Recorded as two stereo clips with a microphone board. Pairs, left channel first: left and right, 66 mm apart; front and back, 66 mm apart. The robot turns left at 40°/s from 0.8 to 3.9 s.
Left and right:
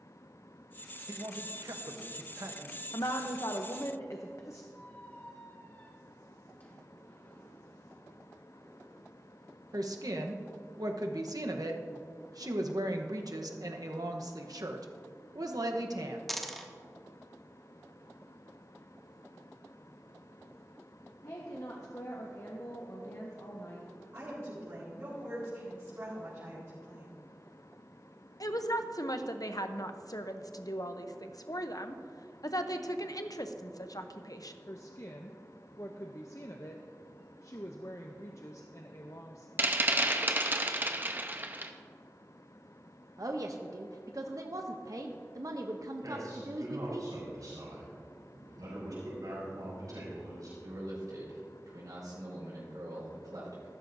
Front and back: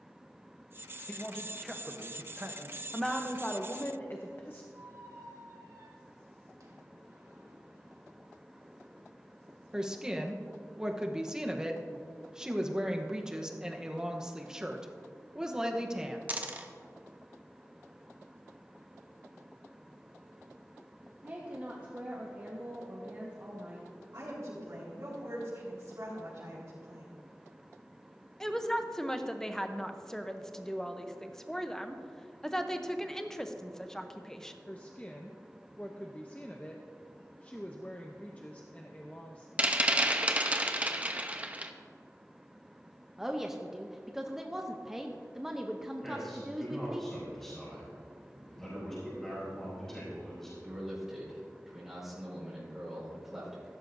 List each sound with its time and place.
1.1 s a man speaking: 70° right, 1.0 m; by 2.8 s 140° right, 1.0 m
2.9 s a woman speaking: 90° left, 0.7 m; by 4.6 s 50° left, 0.7 m
4.7 s a squeak: 155° left, 1.6 m
9.7 s a woman speaking: 100° right, 1.1 m
16.3 s a dropped coin: 175° left, 0.9 m
21.2 s a woman speaking: 120° left, 1.2 m
24.1 s a woman speaking: 140° right, 4 m
28.4 s a woman speaking: 80° left, 0.8 m
34.7 s a woman speaking: 60° left, 0.7 m
39.6 s a rattle: 125° right, 0.8 m
43.2 s a woman speaking: 95° right, 0.7 m
46.0 s a man speaking: 85° right, 5 m
50.6 s a man speaking: 95° right, 4.5 m